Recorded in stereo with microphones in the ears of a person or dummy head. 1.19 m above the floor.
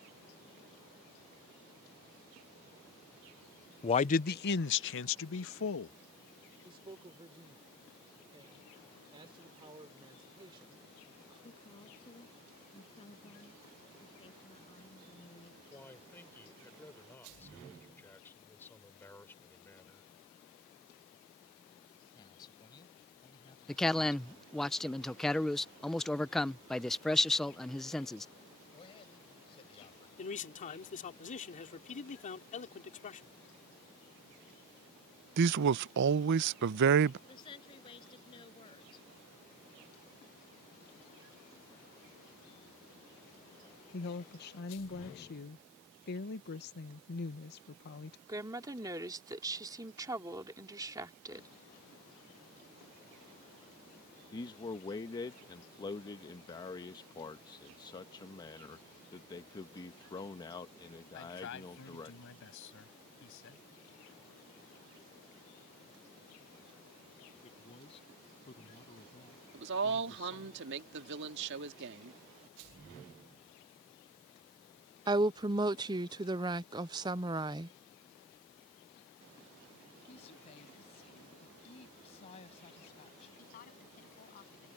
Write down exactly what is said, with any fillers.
Why did the inns chance to be full? He spoke of virginity. As to the power of emancipation. Why, thank you. I'd rather not, said William Jackson with some embarrassment of manner. The Catalan watched him until Caderousse, almost overcome by this fresh assault on his senses. In recent times, this opposition has repeatedly found eloquent expression. This was always a very... The century wasted no words. He held a shining black shoe, fairly bristling with newness for Polly to... Grandmother noticed that she seemed troubled and distracted. These were weighted and floated in various parts in such a manner that they could be thrown out in a diagonal direction. I tried to do my best, sir, he said. It was for the matter of all. It was all hum to make the villain show his game. I will promote you to the rank of samurai.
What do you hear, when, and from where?
3.8 s a man speaking: 25° left (ahead or behind); by 6.0 s 75° left (ahead or behind)
6.6 s a man speaking: 25° right (ahead or behind)
11.4 s a woman speaking: 30° left (ahead or behind)
15.7 s a man speaking: 10° left (ahead or behind)
22.1 s a man speaking: 25° left (ahead or behind)
23.7 s a man speaking: 5° left (ahead or behind)
28.7 s a man speaking: 30° left (ahead or behind)
30.2 s a man speaking: 40° left (ahead or behind)
35.4 s a man speaking: 60° right (ahead or behind)
37.3 s a woman speaking: 25° left (ahead or behind)
43.9 s a woman speaking: 55° left (ahead or behind)
48.3 s a woman speaking: 20° right (ahead or behind)
54.3 s a man speaking: 25° left (ahead or behind)
61.1 s a man speaking: 70° left (ahead or behind)
67.4 s a man speaking: 30° left (ahead or behind)
69.5 s a woman speaking: 60° right (ahead or behind)
75.1 s a woman speaking: 20° right (ahead or behind)
80.1 s a woman speaking: 35° left (ahead or behind)
83.4 s a woman speaking: 50° left (ahead or behind)